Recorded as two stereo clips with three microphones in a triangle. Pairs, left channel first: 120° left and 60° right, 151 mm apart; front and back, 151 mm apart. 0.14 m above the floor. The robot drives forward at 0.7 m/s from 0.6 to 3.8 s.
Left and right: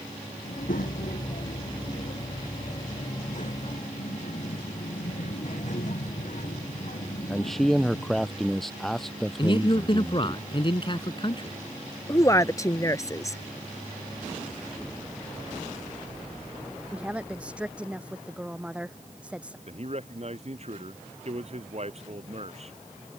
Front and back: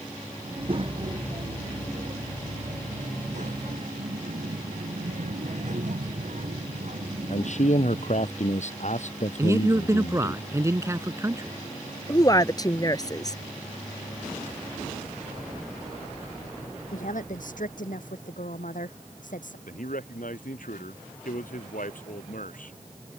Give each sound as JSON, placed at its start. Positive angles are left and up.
{"t": 0.4, "sound": "a child speaking", "azimuth_deg": 130}
{"t": 7.3, "sound": "a man speaking", "azimuth_deg": 30}
{"t": 9.4, "sound": "a man speaking", "azimuth_deg": 125}
{"t": 12.1, "sound": "a woman speaking", "azimuth_deg": 55}
{"t": 16.9, "sound": "a woman speaking", "azimuth_deg": 20}
{"t": 19.7, "sound": "a man speaking", "azimuth_deg": -20}